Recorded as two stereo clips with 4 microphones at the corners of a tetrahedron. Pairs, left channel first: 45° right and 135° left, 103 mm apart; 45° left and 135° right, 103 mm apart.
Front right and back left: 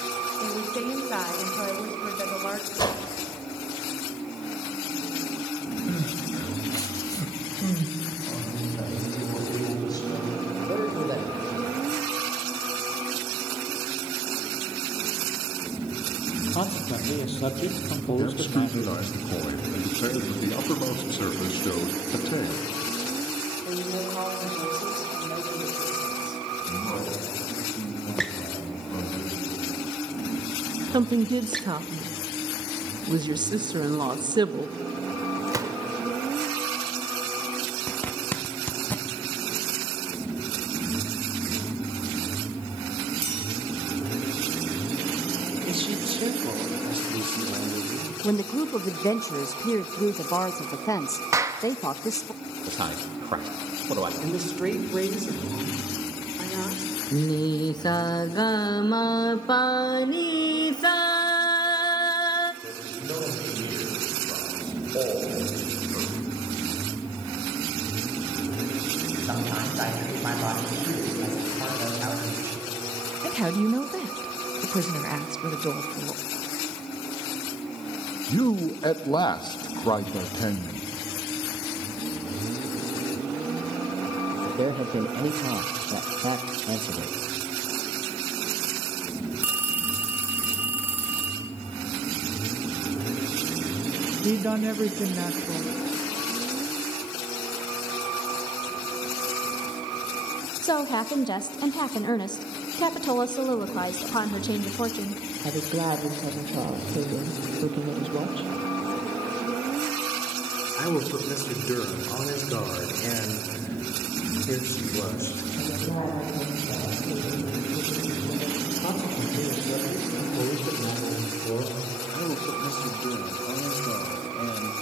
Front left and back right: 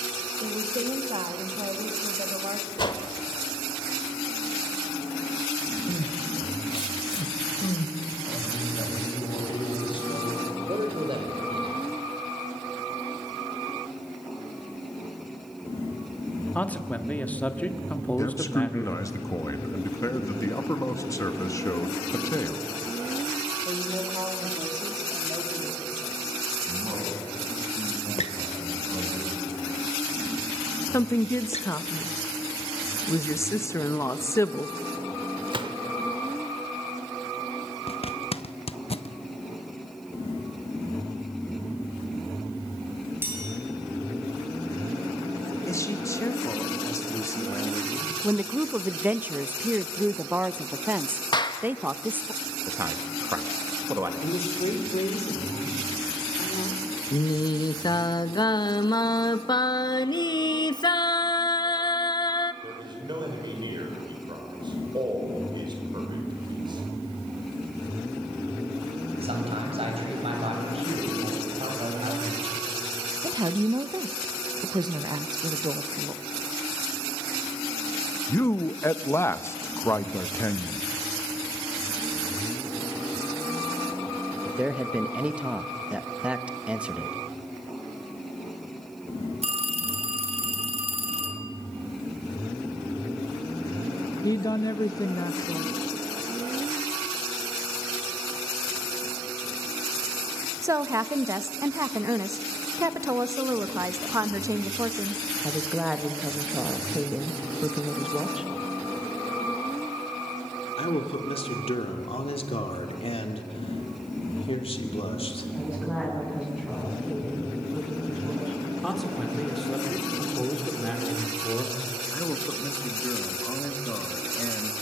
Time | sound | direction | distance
0.4 | a woman speaking | 120° right | 1.8 m
2.8 | a whoosh | 5° left | 1.4 m
5.9 | crying | 10° left | 1.8 m
8.3 | a man speaking | 10° left | 5.5 m
10.7 | a man speaking | 170° right | 3 m
16.6 | a man speaking | 30° right | 1.4 m
18.2 | a man speaking | 10° right | 1.4 m
23.6 | a woman speaking | straight behind | 2.5 m
26.7 | a man speaking | 105° right | 8.5 m
28.2 | a squeak | 40° left | 0.7 m
30.9 | a woman speaking | 105° left | 0.7 m
35.5 | a gunshot | 170° right | 1.0 m
37.9 | a zipper | 25° left | 0.7 m
43.2 | a chime | 155° left | 7 m
45.7 | a man speaking | 105° left | 1.5 m
48.2 | a woman speaking | 70° right | 0.5 m
51.3 | a clap | 80° left | 1.0 m
52.7 | a man speaking | 165° left | 1.3 m
54.2 | a woman speaking | 50° left | 2.5 m
57.1 | singing | straight ahead | 0.5 m
62.6 | a man speaking | straight behind | 4.5 m
69.2 | a man speaking | 155° right | 5 m
73.2 | a woman speaking | 145° right | 0.7 m
78.3 | a man speaking | 15° right | 0.7 m
84.5 | a man speaking | 150° left | 1.0 m
89.4 | a phone ringing | 150° right | 1.3 m
94.2 | a woman speaking | 75° left | 0.6 m
100.6 | a woman speaking | 80° right | 0.8 m
105.4 | a woman speaking | 145° left | 1.0 m
110.8 | a man speaking | 20° left | 2 m
115.5 | a woman speaking | 55° right | 8 m
118.8 | a man speaking | 45° right | 2.5 m
122.1 | a man speaking | 25° right | 1.6 m